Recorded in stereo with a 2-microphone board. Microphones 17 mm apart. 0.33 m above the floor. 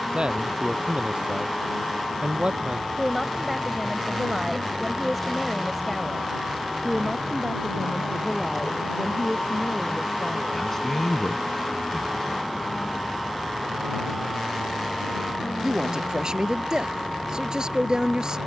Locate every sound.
0.1 s a man speaking: 75° right (ahead or behind)
3.0 s a woman speaking: 5° left (ahead or behind)
6.8 s a woman speaking: 5° right (ahead or behind)
10.5 s a man speaking: 20° left (ahead or behind)
15.6 s a man speaking: 40° right (ahead or behind)